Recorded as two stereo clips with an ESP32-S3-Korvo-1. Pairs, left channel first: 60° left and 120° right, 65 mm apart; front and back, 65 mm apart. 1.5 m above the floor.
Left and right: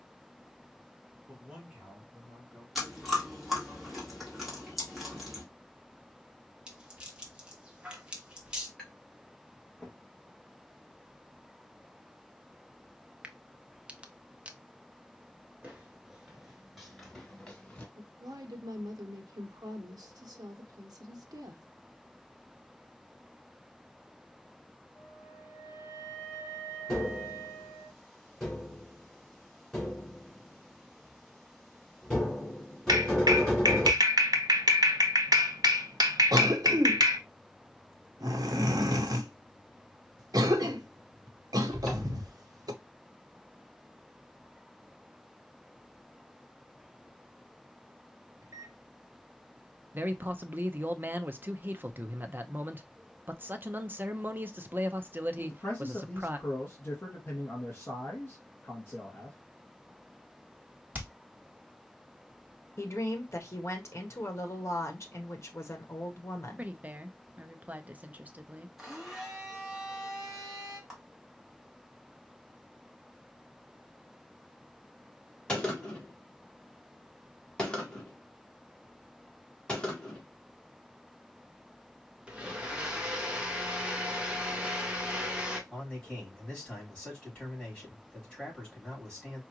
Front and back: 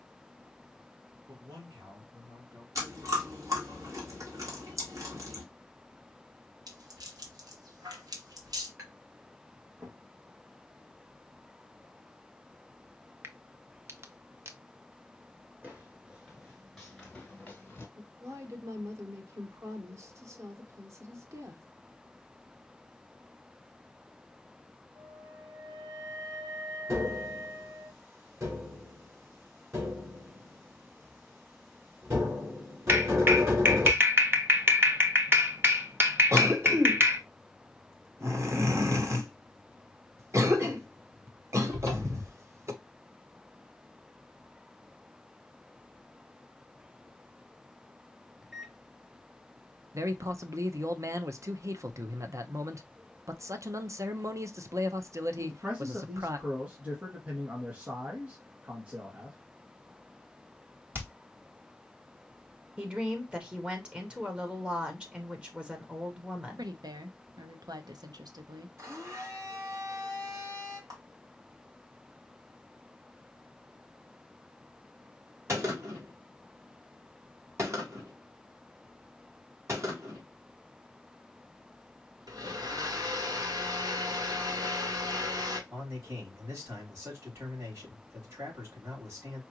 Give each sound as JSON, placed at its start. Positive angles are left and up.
{"t": 1.3, "sound": "a man speaking", "azimuth_deg": 170, "distance_m": 1.4}
{"t": 2.8, "sound": "chewing", "azimuth_deg": 150, "distance_m": 1.7}
{"t": 6.7, "sound": "a rattle", "azimuth_deg": 165, "distance_m": 1.2}
{"t": 8.8, "sound": "tapping", "azimuth_deg": 135, "distance_m": 2.0}
{"t": 13.2, "sound": "a crack", "azimuth_deg": 175, "distance_m": 0.6}
{"t": 15.6, "sound": "footsteps", "azimuth_deg": -165, "distance_m": 1.6}
{"t": 18.0, "sound": "a woman speaking", "azimuth_deg": -135, "distance_m": 1.0}
{"t": 24.9, "sound": "a flute", "azimuth_deg": 175, "distance_m": 2.0}
{"t": 26.9, "sound": "tapping", "azimuth_deg": 140, "distance_m": 2.5}
{"t": 32.9, "sound": "a clap", "azimuth_deg": -125, "distance_m": 0.9}
{"t": 36.3, "sound": "a cough", "azimuth_deg": -135, "distance_m": 1.1}
{"t": 41.7, "sound": "a cupboard door", "azimuth_deg": 140, "distance_m": 3.5}
{"t": 48.4, "sound": "a microwave", "azimuth_deg": -95, "distance_m": 0.5}
{"t": 49.9, "sound": "a man speaking", "azimuth_deg": -170, "distance_m": 0.6}
{"t": 55.4, "sound": "a man speaking", "azimuth_deg": 110, "distance_m": 1.9}
{"t": 60.9, "sound": "hammering", "azimuth_deg": -160, "distance_m": 1.3}
{"t": 62.8, "sound": "a woman speaking", "azimuth_deg": 105, "distance_m": 1.1}
{"t": 66.6, "sound": "a woman speaking", "azimuth_deg": 170, "distance_m": 0.6}
{"t": 68.8, "sound": "a blender", "azimuth_deg": 155, "distance_m": 1.3}
{"t": 70.9, "sound": "a clap", "azimuth_deg": 155, "distance_m": 1.9}
{"t": 75.5, "sound": "a gunshot", "azimuth_deg": 135, "distance_m": 1.6}
{"t": 82.3, "sound": "a blender", "azimuth_deg": 165, "distance_m": 1.1}
{"t": 85.7, "sound": "a man speaking", "azimuth_deg": 135, "distance_m": 3.0}